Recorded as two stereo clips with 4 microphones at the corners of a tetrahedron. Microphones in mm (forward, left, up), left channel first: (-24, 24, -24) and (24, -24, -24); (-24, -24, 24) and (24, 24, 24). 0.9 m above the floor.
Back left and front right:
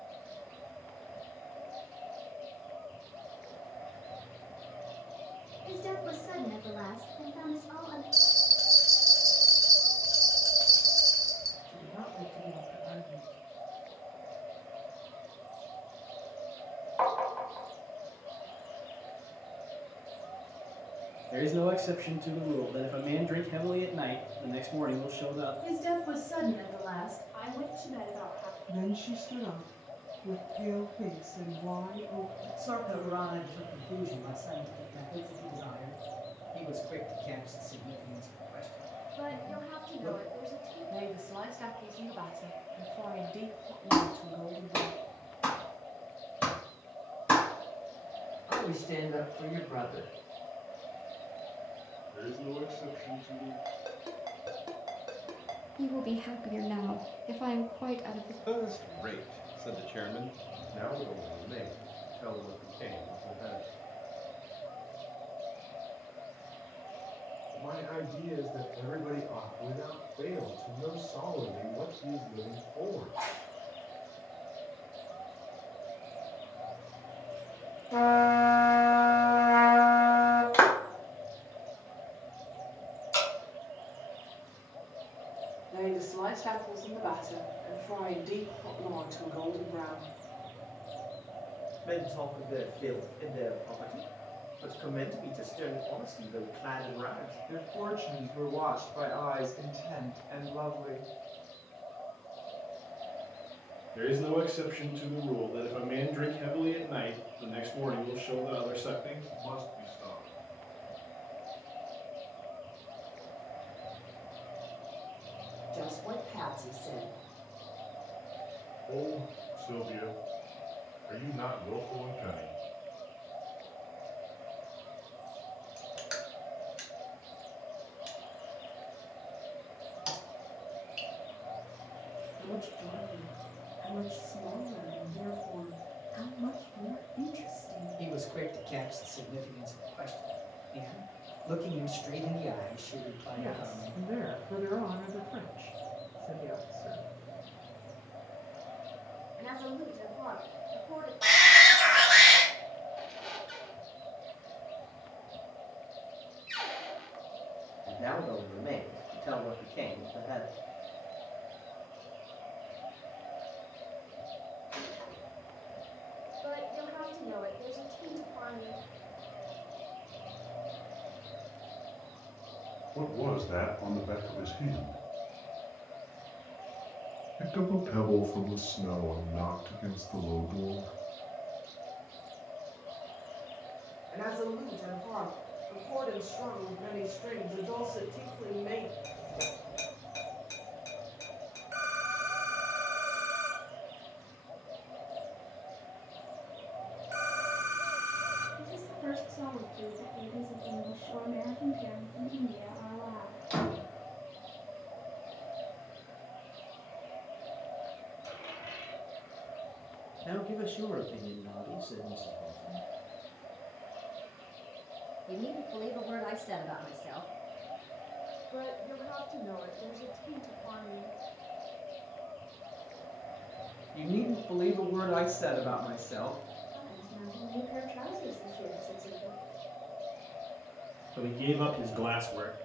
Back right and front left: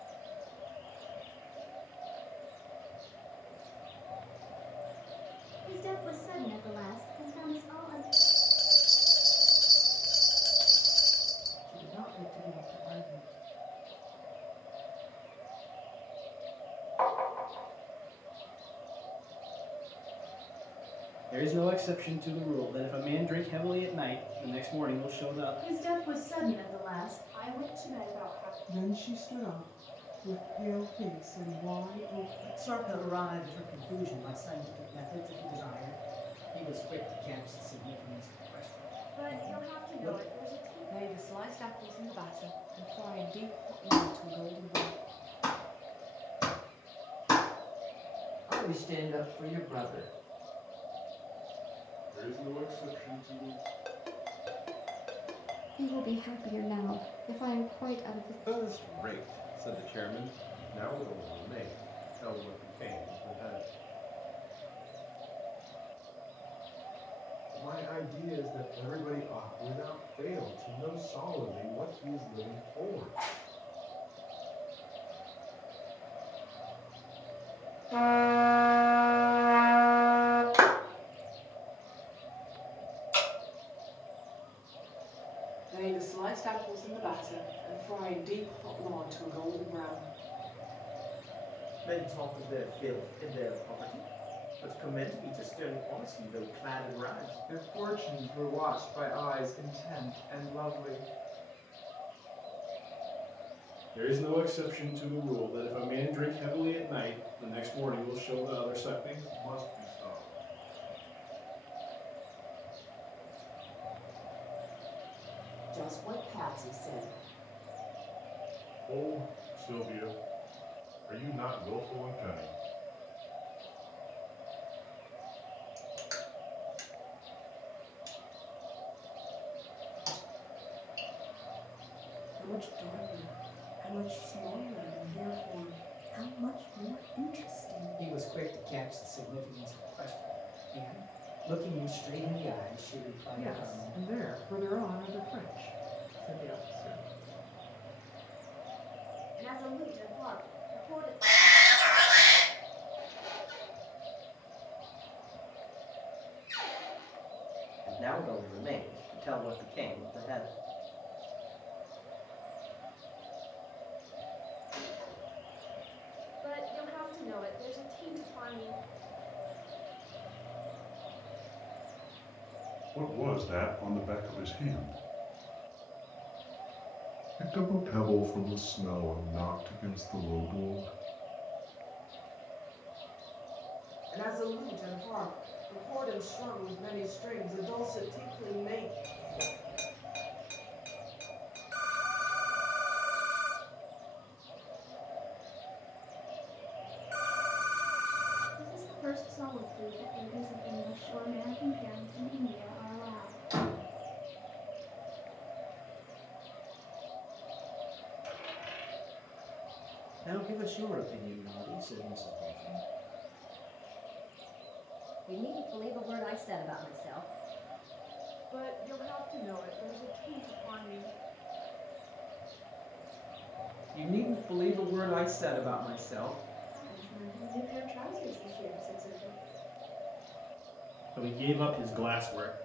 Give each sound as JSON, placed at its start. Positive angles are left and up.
{"t": 5.7, "sound": "a woman speaking", "azimuth_deg": 180, "distance_m": 1.0}
{"t": 8.1, "sound": "a bell", "azimuth_deg": -45, "distance_m": 0.6}
{"t": 11.7, "sound": "a woman speaking", "azimuth_deg": -145, "distance_m": 1.6}
{"t": 17.0, "sound": "tapping", "azimuth_deg": -120, "distance_m": 0.8}
{"t": 21.3, "sound": "a man speaking", "azimuth_deg": -5, "distance_m": 0.8}
{"t": 25.6, "sound": "a woman speaking", "azimuth_deg": 175, "distance_m": 1.3}
{"t": 27.3, "sound": "a woman speaking", "azimuth_deg": 85, "distance_m": 1.6}
{"t": 28.7, "sound": "a woman speaking", "azimuth_deg": -110, "distance_m": 0.8}
{"t": 32.4, "sound": "a man speaking", "azimuth_deg": -50, "distance_m": 1.2}
{"t": 36.5, "sound": "a man speaking", "azimuth_deg": -160, "distance_m": 2.0}
{"t": 39.2, "sound": "a woman speaking", "azimuth_deg": 30, "distance_m": 1.0}
{"t": 40.9, "sound": "a woman speaking", "azimuth_deg": -80, "distance_m": 0.9}
{"t": 43.9, "sound": "a clap", "azimuth_deg": -155, "distance_m": 2.0}
{"t": 48.5, "sound": "a woman speaking", "azimuth_deg": 100, "distance_m": 1.9}
{"t": 52.1, "sound": "a man speaking", "azimuth_deg": -135, "distance_m": 2.0}
{"t": 53.6, "sound": "a ringtone", "azimuth_deg": -50, "distance_m": 0.6}
{"t": 55.8, "sound": "a woman speaking", "azimuth_deg": -125, "distance_m": 0.6}
{"t": 58.5, "sound": "a man speaking", "azimuth_deg": -160, "distance_m": 0.5}
{"t": 60.6, "sound": "a man speaking", "azimuth_deg": -160, "distance_m": 1.0}
{"t": 67.5, "sound": "a man speaking", "azimuth_deg": -125, "distance_m": 1.9}
{"t": 73.0, "sound": "a crack", "azimuth_deg": -85, "distance_m": 1.8}
{"t": 77.9, "sound": "a trumpet", "azimuth_deg": 155, "distance_m": 0.7}
{"t": 80.5, "sound": "a clap", "azimuth_deg": 80, "distance_m": 0.7}
{"t": 83.1, "sound": "dripping", "azimuth_deg": 170, "distance_m": 1.2}
{"t": 85.7, "sound": "a woman speaking", "azimuth_deg": 145, "distance_m": 1.8}
{"t": 91.8, "sound": "a man speaking", "azimuth_deg": -165, "distance_m": 1.3}
{"t": 97.5, "sound": "a woman speaking", "azimuth_deg": -80, "distance_m": 1.9}
{"t": 104.0, "sound": "a man speaking", "azimuth_deg": 15, "distance_m": 1.0}
{"t": 109.0, "sound": "a man speaking", "azimuth_deg": -155, "distance_m": 1.7}
{"t": 115.7, "sound": "a woman speaking", "azimuth_deg": -160, "distance_m": 2.0}
{"t": 118.9, "sound": "a man speaking", "azimuth_deg": 95, "distance_m": 1.8}
{"t": 125.8, "sound": "crushing", "azimuth_deg": 35, "distance_m": 1.4}
{"t": 132.4, "sound": "a woman speaking", "azimuth_deg": 140, "distance_m": 1.4}
{"t": 138.0, "sound": "a man speaking", "azimuth_deg": -135, "distance_m": 2.0}
{"t": 143.4, "sound": "a woman speaking", "azimuth_deg": -70, "distance_m": 0.8}
{"t": 149.4, "sound": "a woman speaking", "azimuth_deg": -55, "distance_m": 1.0}
{"t": 151.2, "sound": "a shout", "azimuth_deg": 45, "distance_m": 2.0}
{"t": 153.0, "sound": "a squeak", "azimuth_deg": -145, "distance_m": 0.7}
{"t": 157.8, "sound": "a man speaking", "azimuth_deg": 145, "distance_m": 1.4}
{"t": 164.7, "sound": "a gunshot", "azimuth_deg": -160, "distance_m": 1.2}
{"t": 166.4, "sound": "a woman speaking", "azimuth_deg": -35, "distance_m": 1.0}
{"t": 172.9, "sound": "a man speaking", "azimuth_deg": 135, "distance_m": 1.1}
{"t": 177.4, "sound": "a man speaking", "azimuth_deg": 170, "distance_m": 0.9}
{"t": 184.1, "sound": "a woman speaking", "azimuth_deg": -120, "distance_m": 1.9}
{"t": 189.0, "sound": "a clink", "azimuth_deg": 105, "distance_m": 1.2}
{"t": 191.7, "sound": "a phone ringing", "azimuth_deg": 0, "distance_m": 0.6}
{"t": 198.6, "sound": "a woman speaking", "azimuth_deg": -65, "distance_m": 1.8}
{"t": 203.5, "sound": "a door slam", "azimuth_deg": 65, "distance_m": 1.4}
{"t": 208.2, "sound": "a dropped coin", "azimuth_deg": 120, "distance_m": 2.5}
{"t": 210.2, "sound": "a man speaking", "azimuth_deg": 80, "distance_m": 0.8}
{"t": 215.3, "sound": "a woman speaking", "azimuth_deg": 60, "distance_m": 0.6}
{"t": 218.5, "sound": "a woman speaking", "azimuth_deg": 160, "distance_m": 0.7}
{"t": 223.9, "sound": "a woman speaking", "azimuth_deg": 90, "distance_m": 0.9}
{"t": 226.7, "sound": "a woman speaking", "azimuth_deg": 120, "distance_m": 2.0}
{"t": 231.2, "sound": "a man speaking", "azimuth_deg": -5, "distance_m": 0.7}